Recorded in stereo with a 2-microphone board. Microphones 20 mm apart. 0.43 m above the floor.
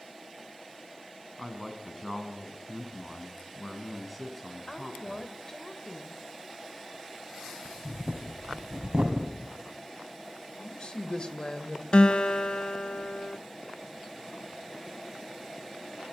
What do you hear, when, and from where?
1.4 s a man speaking: 5° left (ahead or behind), 3.5 m
4.7 s a woman speaking: 25° left (ahead or behind), 2 m
7.7 s breathing: 60° right (ahead or behind), 3 m
10.6 s a man speaking: 45° left (ahead or behind), 2 m
11.9 s a guitar: 65° left (ahead or behind), 0.7 m